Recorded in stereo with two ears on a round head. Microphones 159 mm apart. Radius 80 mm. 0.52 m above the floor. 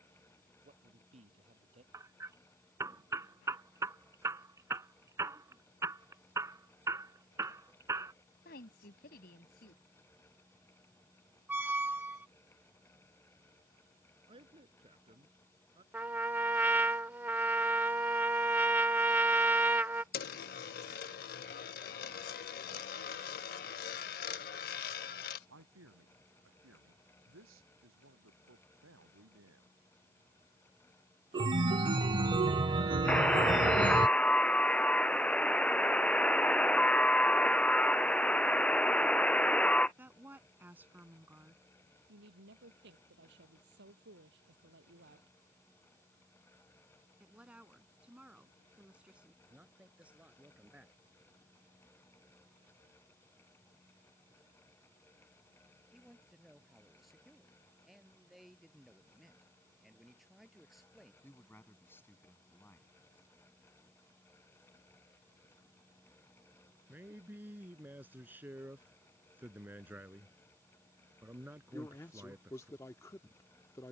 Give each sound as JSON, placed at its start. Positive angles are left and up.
{"t": 0.6, "sound": "a man speaking", "side_deg": -40}
{"t": 1.9, "sound": "hammering", "side_deg": -15}
{"t": 8.4, "sound": "a woman speaking", "side_deg": 55}
{"t": 11.5, "sound": "a squeak", "side_deg": -10}
{"t": 14.3, "sound": "a man speaking", "side_deg": -30}
{"t": 15.9, "sound": "a trumpet", "side_deg": -10}
{"t": 20.1, "sound": "a dropped coin", "side_deg": 55}
{"t": 25.5, "sound": "a man speaking", "side_deg": -90}
{"t": 31.3, "sound": "a chime", "side_deg": -25}
{"t": 33.1, "sound": "a buzzer", "side_deg": 10}
{"t": 40.0, "sound": "a woman speaking", "side_deg": -10}
{"t": 42.1, "sound": "a woman speaking", "side_deg": -70}
{"t": 47.2, "sound": "a woman speaking", "side_deg": -5}
{"t": 49.4, "sound": "a man speaking", "side_deg": -10}
{"t": 55.9, "sound": "a man speaking", "side_deg": 0}
{"t": 61.2, "sound": "a man speaking", "side_deg": 10}
{"t": 66.9, "sound": "a man speaking", "side_deg": -10}
{"t": 71.7, "sound": "a man speaking", "side_deg": 15}